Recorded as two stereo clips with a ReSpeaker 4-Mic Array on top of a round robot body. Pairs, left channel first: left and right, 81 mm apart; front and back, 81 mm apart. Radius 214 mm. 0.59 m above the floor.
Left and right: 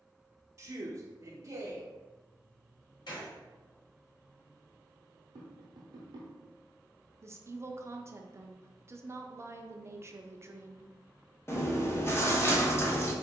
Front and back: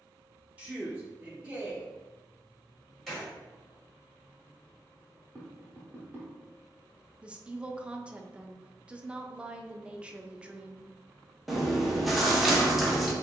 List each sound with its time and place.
0.6 s a man speaking: 115° right, 0.8 m
3.1 s a gunshot: 85° left, 1.6 m
5.3 s tapping: 110° right, 0.6 m
7.2 s a woman speaking: 115° right, 0.7 m
11.5 s chewing: 95° left, 1.1 m